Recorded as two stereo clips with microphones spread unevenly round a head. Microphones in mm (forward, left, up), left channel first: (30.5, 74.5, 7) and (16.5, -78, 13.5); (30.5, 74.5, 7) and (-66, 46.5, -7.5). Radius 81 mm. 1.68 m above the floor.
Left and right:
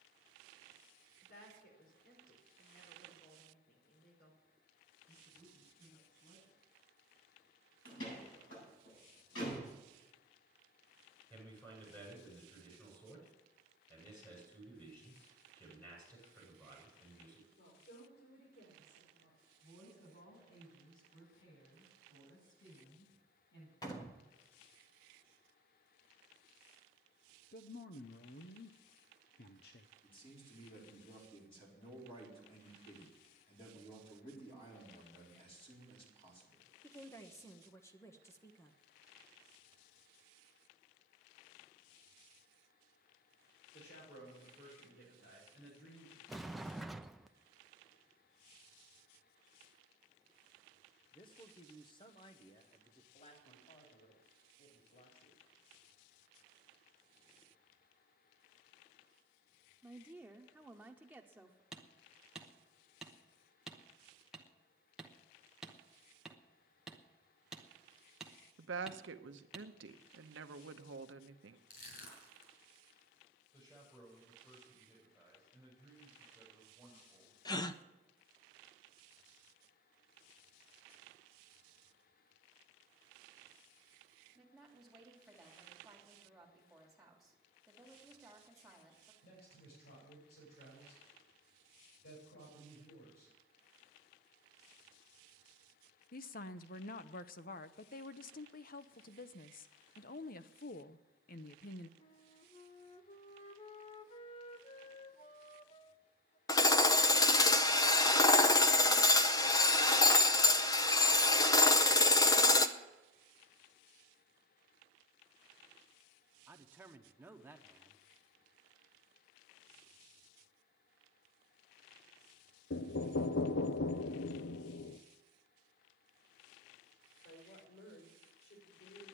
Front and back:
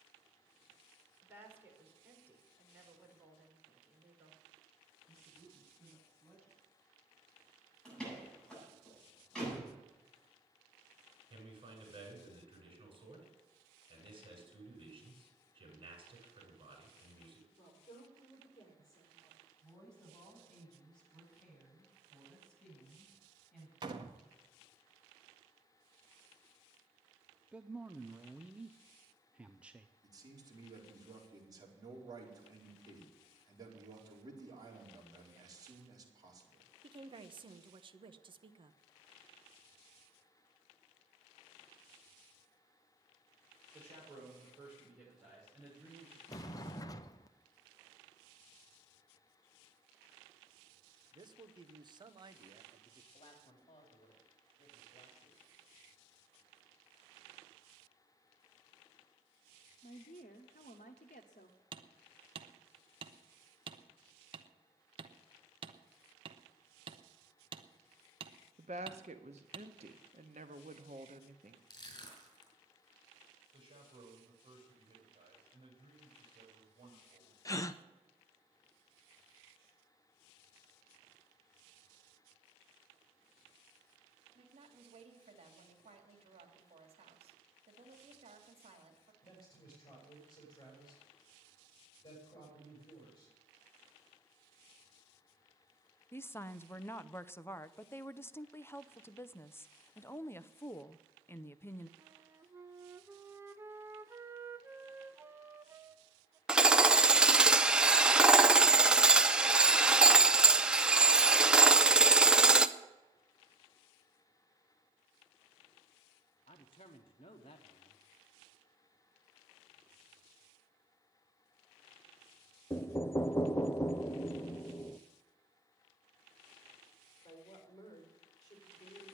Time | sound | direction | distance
1.2 | a woman speaking | 125° left | 5 m
5.1 | a woman speaking | 115° left | 9.5 m
7.8 | a door slam | 95° left | 9 m
11.3 | a man speaking | 160° left | 8.5 m
17.6 | a woman speaking | 70° left | 6 m
19.6 | a woman speaking | 100° left | 10 m
23.8 | a door slam | 155° left | 1.6 m
27.5 | a man speaking | 115° left | 0.7 m
30.0 | a man speaking | 145° left | 4.5 m
36.8 | a woman speaking | 160° left | 1.1 m
43.7 | a man speaking | 115° left | 7.5 m
46.3 | a sliding door | 10° right | 0.5 m
51.1 | a man speaking | 150° left | 1.1 m
53.1 | a woman speaking | 50° left | 3 m
59.8 | a woman speaking | 10° right | 0.9 m
61.7 | hammering | straight behind | 1.0 m
68.6 | a woman speaking | 115° right | 0.9 m
71.7 | crushing | 60° left | 5 m
73.5 | a man speaking | 160° left | 6 m
77.5 | a gasp | 30° left | 0.6 m
84.3 | a woman speaking | 175° left | 3 m
89.2 | a man speaking | 65° left | 7 m
96.1 | a woman speaking | 70° left | 0.7 m
102.0 | a flute | 130° left | 0.6 m
106.5 | hammering | 105° left | 0.6 m
116.5 | a man speaking | 20° right | 0.8 m
122.7 | knocking | 80° left | 0.6 m
127.2 | a woman speaking | 65° left | 5 m